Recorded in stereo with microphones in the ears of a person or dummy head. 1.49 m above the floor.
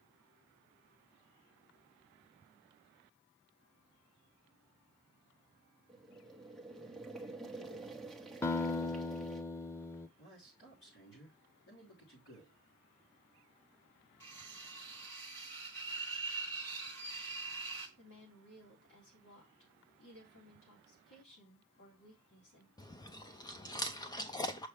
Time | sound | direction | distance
5.9 | boiling | centre (ahead or behind) | 0.9 m
8.4 | a guitar | 10° left (ahead or behind) | 0.5 m
10.2 | a man speaking | 60° left (ahead or behind) | 4 m
14.2 | cutlery clinking | 10° left (ahead or behind) | 1.7 m
18.0 | a woman speaking | 65° left (ahead or behind) | 3 m
22.8 | chewing | 15° left (ahead or behind) | 0.6 m